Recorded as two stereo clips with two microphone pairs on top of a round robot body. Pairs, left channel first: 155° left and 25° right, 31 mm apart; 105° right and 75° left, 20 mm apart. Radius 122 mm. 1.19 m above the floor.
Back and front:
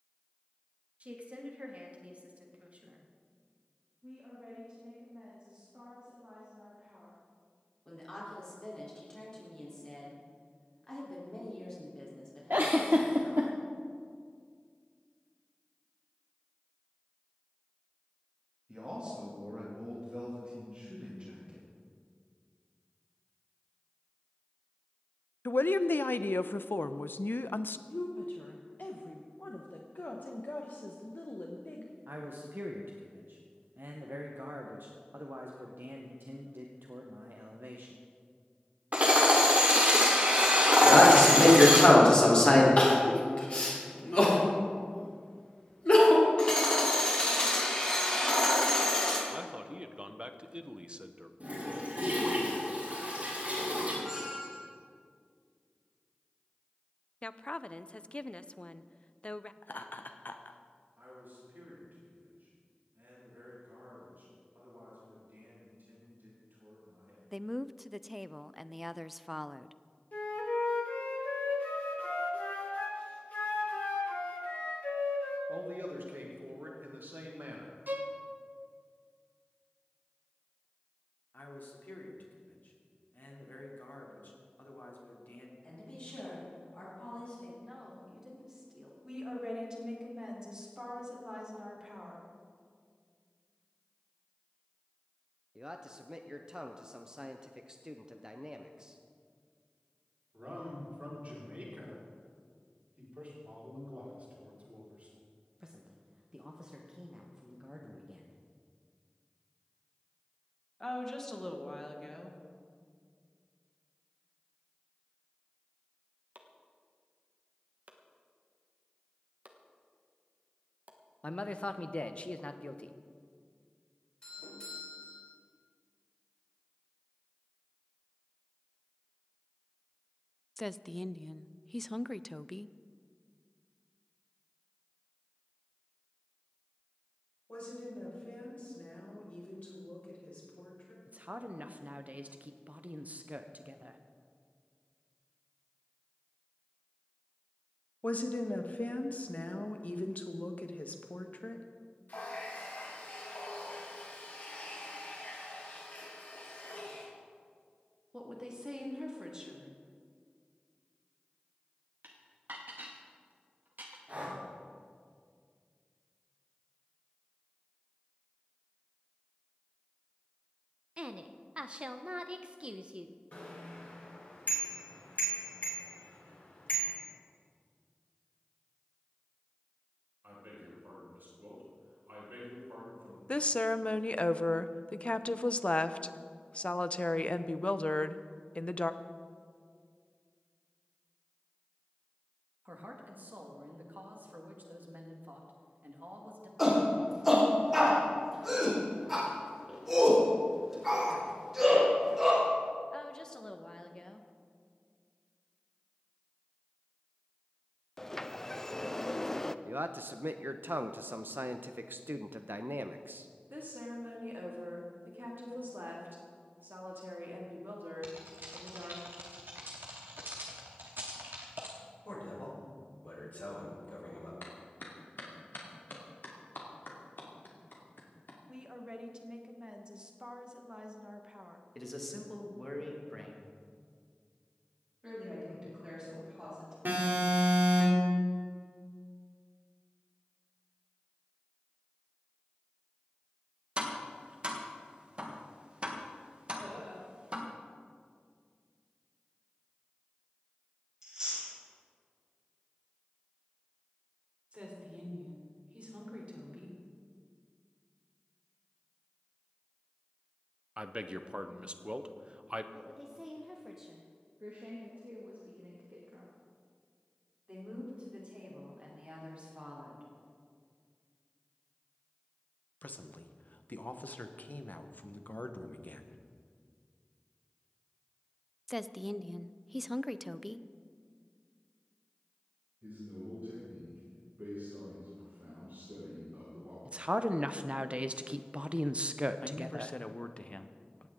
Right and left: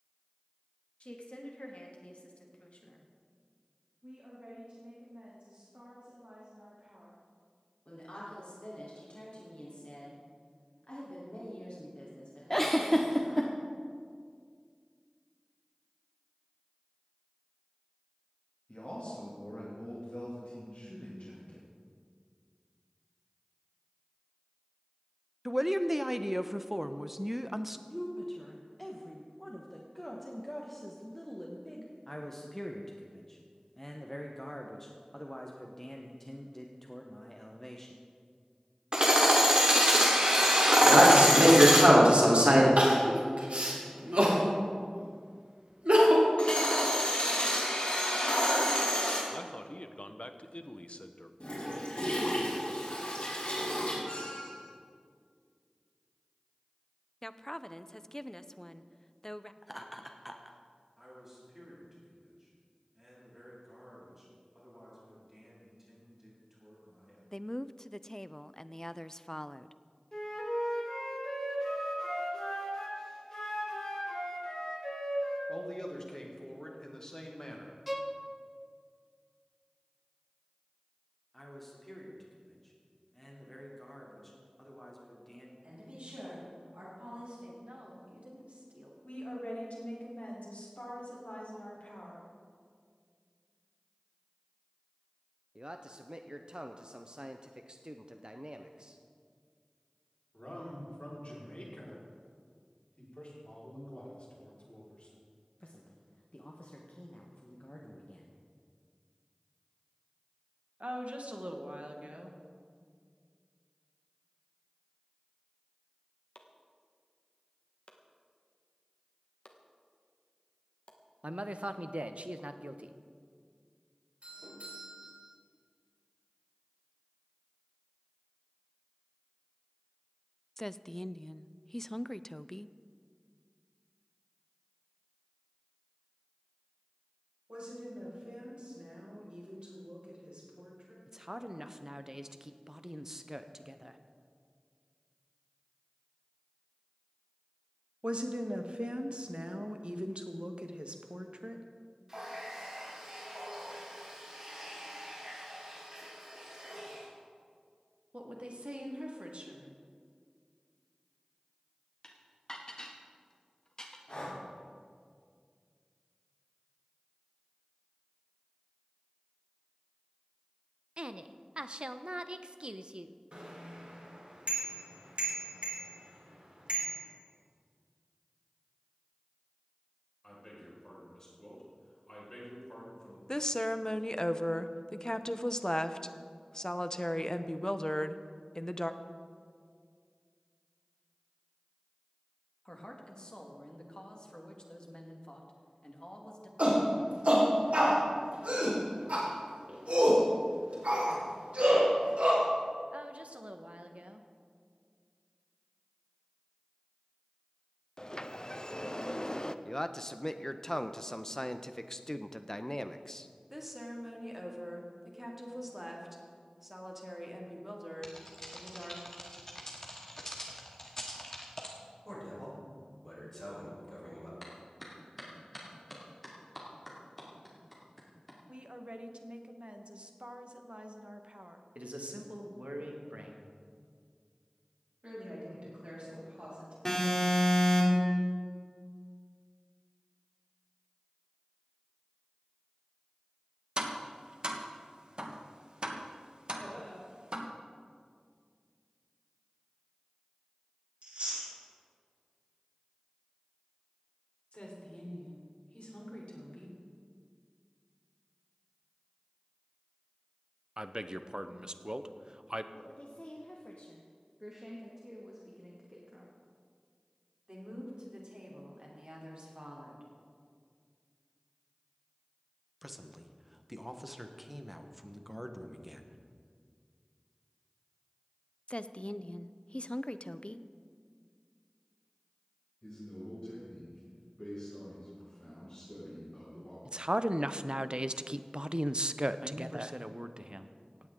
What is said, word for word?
She extended her hand to the assistant commissioner. When the Oculus finished, he turned to me and said, I have been many years in the business, but never so young. He also wore an old velveteen shooting jacket. To William, the idea of reform was new and Jupiter and every one of the gods and goddesses, little and big. I was superior to convention, and the very garb which otherwise would have damned me tended toward my elevation. I'd like to submit your tongue to some science. No. No. I thought he had gone back to Italy, said Dirk. Now Providence has given us one, though... Ra- I was superior to convention, and the very garb which otherwise would have damned me tended toward my... They moved to the table, and the others followed. All the others came forward in the same manner. I was superior to convention, and the very garb which otherwise would have damned me... And to be sure, our Polly's fake. No, you didn't steal. We are ready to make amends as far as it lies in our power. You ought to submit your tongue to some scientific student of dynamics. Rum from Jamaica. He pushed bottle and glass towards Wolverstone. Presently, the officer came out from the guard room again. Oh, just a little while ago. My mother thought me dead. She is not guilty. Says the Indian. He's hungry, Toby. Was it an offense now even to look at his portrait? It's hard enough nowadays to keep body and skirt together. Was it an offense now even to look at his portrait? What would they say in Herefordshire? Annie, I shall not excuse you. This ceremony over, the captive was left, solitary and bewildered, in the dark. Her heart and soul were in the cause for which those men had fought, and all was done. Oh, just a little while ago. You ought to submit your tongue to some scientific student of dynamics. This ceremony over, the captive was left, solitary and bewildered, in the dark. Poor devil. Let her tell him, covering him up. We are ready to make amends as far as it lies in our power. It is a simple worried brain. Rarely I can declare so positive. Says the Indian. He's hungry, Toby. I beg your pardon, Miss Gwilt. I... What would they say in Herefordshire? Gershanga, too, was beginning to get drunk. They moved to the table, and the others followed. Presently, the officer came out from the guard room again. Says the Indian. He's hungry, Toby. His noble technique, based on his profound study of the body. It's hard enough nowadays to keep body and skirt I together. I never said a word to him, but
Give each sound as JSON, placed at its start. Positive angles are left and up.
{"t": 1.0, "sound": "a woman speaking", "azimuth_deg": -75, "distance_m": 2.0}
{"t": 4.0, "sound": "a woman speaking", "azimuth_deg": 35, "distance_m": 2.5}
{"t": 7.8, "sound": "a woman speaking", "azimuth_deg": -140, "distance_m": 3.5}
{"t": 12.5, "sound": "a giggle", "azimuth_deg": -30, "distance_m": 0.9}
{"t": 18.7, "sound": "a man speaking", "azimuth_deg": -90, "distance_m": 2.5}
{"t": 25.4, "sound": "a woman speaking", "azimuth_deg": 155, "distance_m": 0.5}
{"t": 27.9, "sound": "a woman speaking", "azimuth_deg": 175, "distance_m": 1.3}
{"t": 32.1, "sound": "a man speaking", "azimuth_deg": -35, "distance_m": 1.0}
{"t": 38.9, "sound": "hammering", "azimuth_deg": 20, "distance_m": 1.1}
{"t": 40.8, "sound": "a man speaking", "azimuth_deg": 95, "distance_m": 4.0}
{"t": 42.8, "sound": "crying", "azimuth_deg": 100, "distance_m": 3.0}
{"t": 46.4, "sound": "hammering", "azimuth_deg": -140, "distance_m": 4.0}
{"t": 49.3, "sound": "a man speaking", "azimuth_deg": -90, "distance_m": 1.1}
{"t": 51.4, "sound": "a toilet flushing", "azimuth_deg": -70, "distance_m": 7.5}
{"t": 54.0, "sound": "a squeak", "azimuth_deg": -105, "distance_m": 6.0}
{"t": 57.2, "sound": "a woman speaking", "azimuth_deg": -170, "distance_m": 0.7}
{"t": 59.6, "sound": "laughter", "azimuth_deg": 160, "distance_m": 0.8}
{"t": 61.0, "sound": "a man speaking", "azimuth_deg": 0, "distance_m": 7.5}
{"t": 67.3, "sound": "a woman speaking", "azimuth_deg": -145, "distance_m": 0.5}
{"t": 70.1, "sound": "a flute", "azimuth_deg": -165, "distance_m": 2.5}
{"t": 75.5, "sound": "a man speaking", "azimuth_deg": -45, "distance_m": 1.6}
{"t": 77.9, "sound": "a violin", "azimuth_deg": -10, "distance_m": 1.4}
{"t": 81.3, "sound": "a man speaking", "azimuth_deg": 175, "distance_m": 3.0}
{"t": 85.6, "sound": "a woman speaking", "azimuth_deg": 105, "distance_m": 7.0}
{"t": 87.6, "sound": "a woman speaking", "azimuth_deg": 50, "distance_m": 3.5}
{"t": 89.0, "sound": "a woman speaking", "azimuth_deg": -95, "distance_m": 4.0}
{"t": 95.5, "sound": "a man speaking", "azimuth_deg": 45, "distance_m": 0.8}
{"t": 100.3, "sound": "a man speaking", "azimuth_deg": -75, "distance_m": 4.5}
{"t": 105.6, "sound": "a man speaking", "azimuth_deg": -100, "distance_m": 1.3}
{"t": 110.8, "sound": "a woman speaking", "azimuth_deg": 85, "distance_m": 1.6}
{"t": 116.3, "sound": "chopping", "azimuth_deg": -70, "distance_m": 1.4}
{"t": 121.2, "sound": "a man speaking", "azimuth_deg": 100, "distance_m": 0.7}
{"t": 124.2, "sound": "a doorbell", "azimuth_deg": 90, "distance_m": 7.5}
{"t": 130.6, "sound": "a woman speaking", "azimuth_deg": -165, "distance_m": 0.5}
{"t": 137.5, "sound": "a woman speaking", "azimuth_deg": 110, "distance_m": 5.5}
{"t": 141.1, "sound": "a woman speaking", "azimuth_deg": 10, "distance_m": 0.8}
{"t": 148.0, "sound": "a woman speaking", "azimuth_deg": 110, "distance_m": 1.2}
{"t": 152.1, "sound": "a running tap", "azimuth_deg": 135, "distance_m": 5.5}
{"t": 158.1, "sound": "a woman speaking", "azimuth_deg": 40, "distance_m": 2.0}
{"t": 162.0, "sound": "dishes clattering", "azimuth_deg": -45, "distance_m": 1.1}
{"t": 164.1, "sound": "breathing", "azimuth_deg": -65, "distance_m": 3.5}
{"t": 171.0, "sound": "a woman speaking", "azimuth_deg": 30, "distance_m": 0.7}
{"t": 173.3, "sound": "a bicycle bell", "azimuth_deg": 110, "distance_m": 3.5}
{"t": 180.2, "sound": "a man speaking", "azimuth_deg": -45, "distance_m": 5.5}
{"t": 183.3, "sound": "a woman speaking", "azimuth_deg": -165, "distance_m": 0.8}
{"t": 192.7, "sound": "a man speaking", "azimuth_deg": -55, "distance_m": 1.7}
{"t": 196.6, "sound": "a shout", "azimuth_deg": 55, "distance_m": 4.5}
{"t": 202.9, "sound": "a woman speaking", "azimuth_deg": 90, "distance_m": 1.2}
{"t": 208.0, "sound": "a sliding door", "azimuth_deg": -150, "distance_m": 0.7}
{"t": 209.7, "sound": "a man speaking", "azimuth_deg": -35, "distance_m": 0.5}
{"t": 213.5, "sound": "a woman speaking", "azimuth_deg": -5, "distance_m": 2.0}
{"t": 218.0, "sound": "typing on a keyboard", "azimuth_deg": -35, "distance_m": 1.1}
{"t": 222.1, "sound": "a man speaking", "azimuth_deg": 180, "distance_m": 7.0}
{"t": 224.4, "sound": "a clap", "azimuth_deg": 170, "distance_m": 2.5}
{"t": 228.5, "sound": "a woman speaking", "azimuth_deg": 40, "distance_m": 1.4}
{"t": 231.8, "sound": "a man speaking", "azimuth_deg": 75, "distance_m": 2.0}
{"t": 235.0, "sound": "a woman speaking", "azimuth_deg": 40, "distance_m": 7.0}
{"t": 236.8, "sound": "an alarm", "azimuth_deg": -35, "distance_m": 3.0}
{"t": 243.8, "sound": "tapping", "azimuth_deg": 30, "distance_m": 1.5}
{"t": 246.6, "sound": "laughter", "azimuth_deg": -70, "distance_m": 2.5}
{"t": 251.0, "sound": "chewing", "azimuth_deg": 45, "distance_m": 7.0}
{"t": 254.5, "sound": "a woman speaking", "azimuth_deg": -75, "distance_m": 3.5}
{"t": 260.8, "sound": "a man speaking", "azimuth_deg": 30, "distance_m": 0.9}
{"t": 262.7, "sound": "a woman speaking", "azimuth_deg": -110, "distance_m": 1.4}
{"t": 264.4, "sound": "a woman speaking", "azimuth_deg": 0, "distance_m": 1.9}
{"t": 267.5, "sound": "a woman speaking", "azimuth_deg": 30, "distance_m": 3.5}
{"t": 272.8, "sound": "a man speaking", "azimuth_deg": 155, "distance_m": 1.2}
{"t": 278.7, "sound": "a woman speaking", "azimuth_deg": -120, "distance_m": 0.6}
{"t": 282.8, "sound": "a man speaking", "azimuth_deg": -50, "distance_m": 7.0}
{"t": 286.9, "sound": "a woman speaking", "azimuth_deg": 30, "distance_m": 0.6}
{"t": 289.4, "sound": "a man speaking", "azimuth_deg": 115, "distance_m": 0.7}